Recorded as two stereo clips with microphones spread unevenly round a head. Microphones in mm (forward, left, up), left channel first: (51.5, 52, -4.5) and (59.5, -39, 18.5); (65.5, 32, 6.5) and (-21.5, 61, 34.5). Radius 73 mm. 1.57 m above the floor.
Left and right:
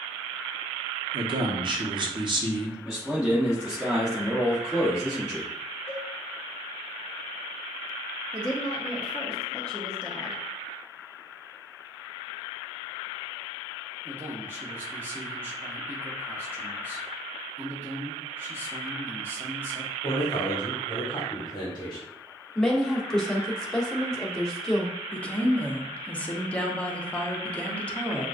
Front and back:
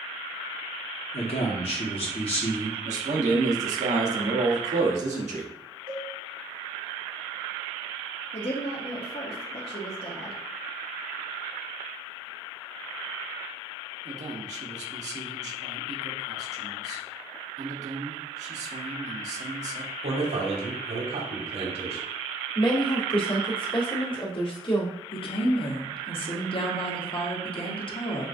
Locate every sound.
1.1 s a man speaking: 50° right, 1.1 m
2.9 s a man speaking: 170° right, 0.9 m
5.9 s a cowbell: 175° right, 1.8 m
8.3 s a woman speaking: 15° left, 0.9 m
14.1 s a man speaking: 165° right, 0.8 m
20.0 s a man speaking: 150° left, 1.1 m
22.6 s a woman speaking: 10° left, 1.4 m
25.1 s a woman speaking: 15° left, 1.0 m